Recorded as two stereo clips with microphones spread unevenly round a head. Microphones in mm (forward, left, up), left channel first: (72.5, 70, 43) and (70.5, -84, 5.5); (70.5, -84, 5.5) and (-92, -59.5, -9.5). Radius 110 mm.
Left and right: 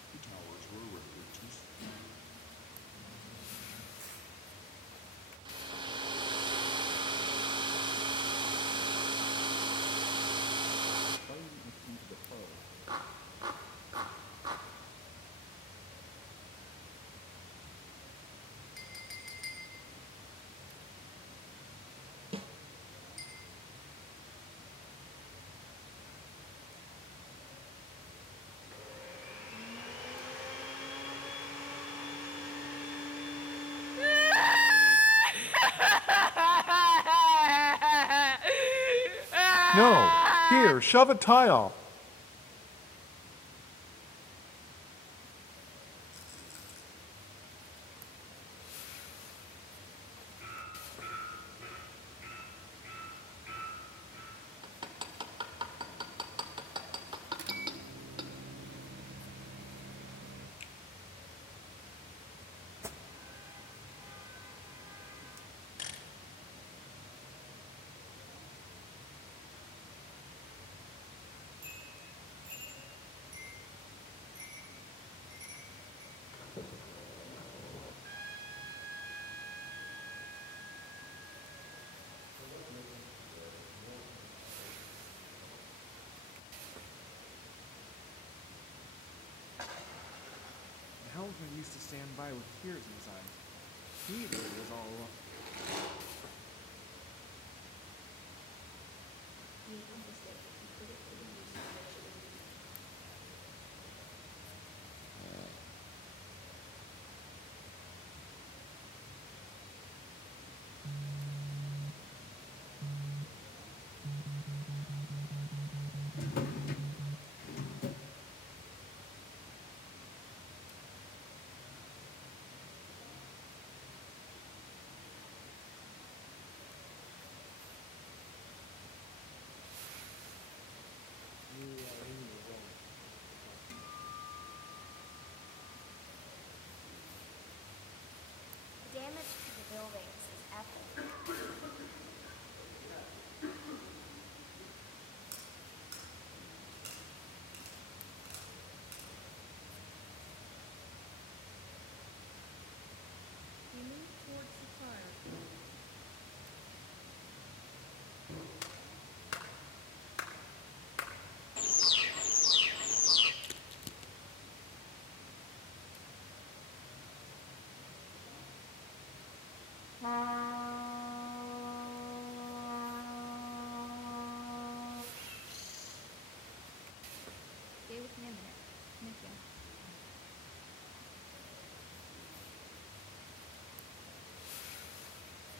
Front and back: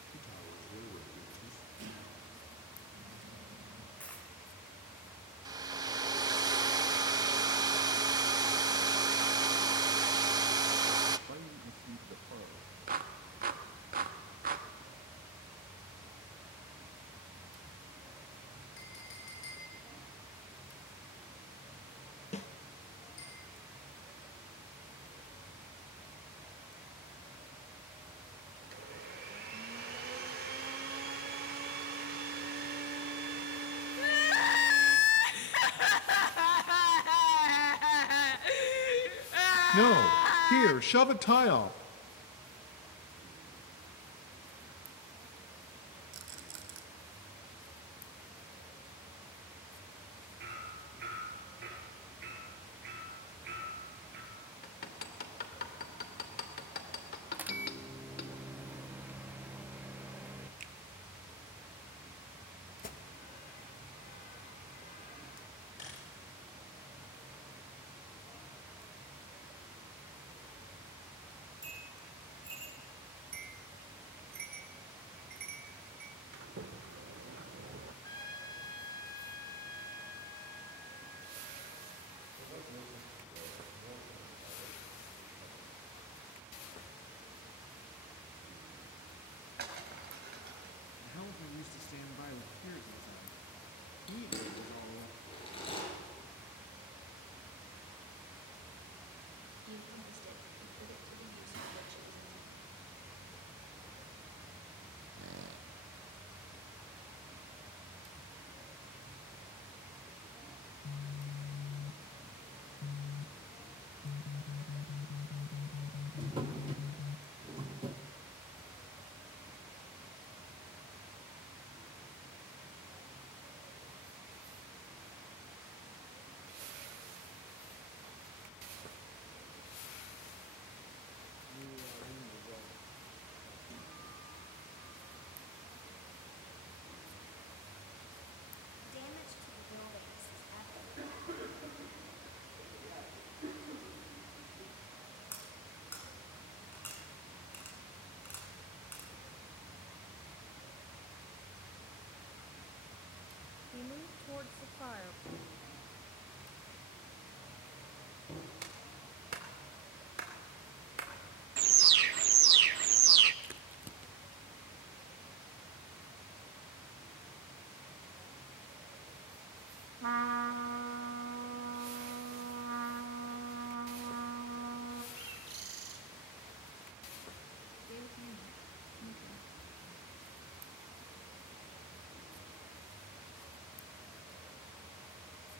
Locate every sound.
0.1 s a man speaking: 45° left, 2.5 m
1.8 s a rattle: 135° left, 3.5 m
4.0 s a dropped coin: 90° right, 4 m
5.5 s a hair dryer: 130° right, 0.9 m
11.3 s a man speaking: 155° left, 0.8 m
12.9 s a clap: 160° right, 1.3 m
18.8 s a clink: straight ahead, 9.5 m
22.3 s a snare drum: 55° right, 1.4 m
28.6 s a blender: 175° right, 3.5 m
34.0 s crying: 5° right, 0.6 m
39.7 s a man speaking: 5° left, 0.6 m
46.1 s a rattle: 170° left, 2.5 m
50.4 s hammering: 175° right, 5.5 m
54.6 s hammering: 30° right, 2.5 m
57.3 s a microwave: 110° right, 0.8 m
60.6 s a finger snap: 150° left, 1.0 m
62.8 s an alarm: 30° right, 1.7 m
65.8 s a camera shutter: 50° left, 3 m
71.6 s a bell: 120° right, 9 m
73.3 s a bell: 165° right, 3.5 m
76.3 s a sliding door: 150° left, 0.9 m
78.0 s a trumpet: 75° right, 4.5 m
82.4 s a man speaking: 140° right, 4.5 m
89.6 s breaking glass: 170° right, 4 m
91.0 s a man speaking: 10° left, 1.1 m
94.1 s crushing: 65° right, 7.5 m
99.7 s a woman speaking: 165° left, 4 m
101.5 s a gunshot: 145° left, 3 m
105.2 s a squeak: 150° left, 0.6 m
110.6 s a phone buzzing: 40° right, 0.7 m
116.2 s a drawer: 100° left, 0.7 m
131.5 s a man speaking: 55° left, 1.3 m
133.7 s a guitar: 95° left, 2.5 m
138.8 s a woman speaking: 5° left, 2 m
140.8 s a cough: 110° left, 1.7 m
145.3 s cutlery clinking: 85° right, 6.5 m
153.7 s a woman speaking: 90° right, 1.3 m
155.2 s a cupboard door: 85° right, 9.5 m
158.6 s a clap: 120° left, 2.5 m
161.6 s an alarm: 160° left, 0.6 m
163.4 s a crack: 90° left, 0.6 m
170.0 s a trumpet: 160° left, 1.3 m
175.1 s a bird: 165° left, 3.5 m
177.9 s a woman speaking: 10° right, 0.9 m
179.6 s a splash: 45° left, 0.5 m